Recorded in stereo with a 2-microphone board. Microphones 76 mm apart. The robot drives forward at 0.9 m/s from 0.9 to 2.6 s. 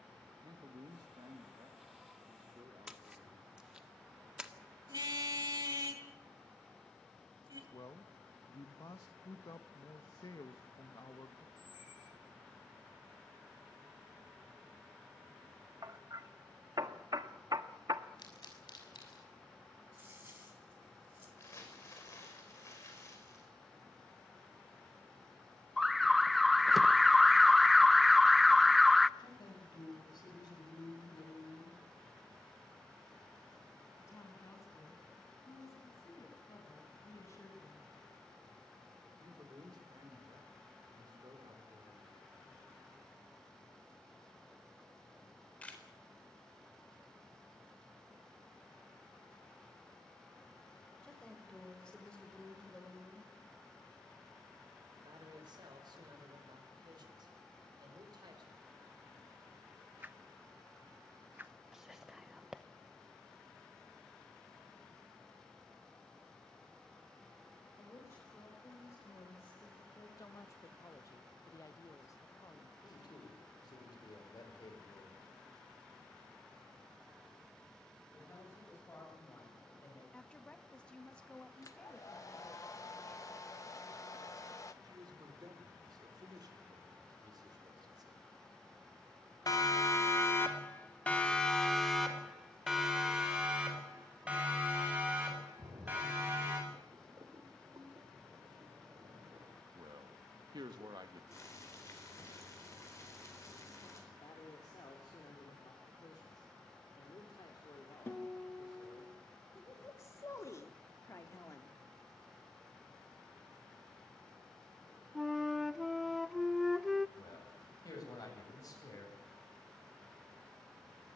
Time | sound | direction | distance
0.3 | a man speaking | 80° right | 1.7 m
2.9 | a splash | 10° right (ahead or behind) | 1.7 m
4.9 | a car horn | 60° right (ahead or behind) | 2.5 m
7.7 | a man speaking | 60° left (ahead or behind) | 1.1 m
11.6 | a squeak | 40° right (ahead or behind) | 9 m
15.8 | hammering | 60° right (ahead or behind) | 1.3 m
18.2 | a pop | 80° left | 6.5 m
20.0 | a dropped coin | 30° right (ahead or behind) | 4 m
21.4 | crumpling | 40° left (ahead or behind) | 6.5 m
25.8 | an alarm | centre (ahead or behind) | 0.5 m
29.2 | a woman speaking | 80° left | 8 m
34.0 | a woman speaking | 45° left (ahead or behind) | 8 m
39.0 | a man speaking | 70° right (ahead or behind) | 5 m
45.2 | a camera shutter | 20° left (ahead or behind) | 4 m
51.0 | a woman speaking | 15° left (ahead or behind) | 5.5 m
55.0 | a man speaking | 80° right | 4.5 m
60.0 | a whoosh | 25° right (ahead or behind) | 0.8 m
61.7 | whispering | 5° right (ahead or behind) | 0.8 m
67.8 | a woman speaking | 40° left (ahead or behind) | 5 m
70.2 | a woman speaking | 45° left (ahead or behind) | 0.8 m
72.8 | a man speaking | 75° left (ahead or behind) | 6 m
78.1 | a woman speaking | 35° left (ahead or behind) | 5 m
80.1 | a woman speaking | 15° left (ahead or behind) | 1.3 m
81.6 | a hair dryer | 50° left (ahead or behind) | 1.0 m
84.8 | a man speaking | 65° right (ahead or behind) | 4 m
89.5 | a siren | 60° left (ahead or behind) | 3 m
95.6 | a splash | 80° right | 3.5 m
99.8 | a man speaking | 75° right (ahead or behind) | 1.7 m
101.3 | boiling | 45° left (ahead or behind) | 4.5 m
104.1 | a man speaking | 65° left (ahead or behind) | 3 m
108.1 | a guitar | 30° left (ahead or behind) | 2.5 m
109.5 | a woman speaking | 40° left (ahead or behind) | 2.5 m
115.2 | a flute | 5° right (ahead or behind) | 0.7 m
117.2 | a man speaking | 60° left (ahead or behind) | 8.5 m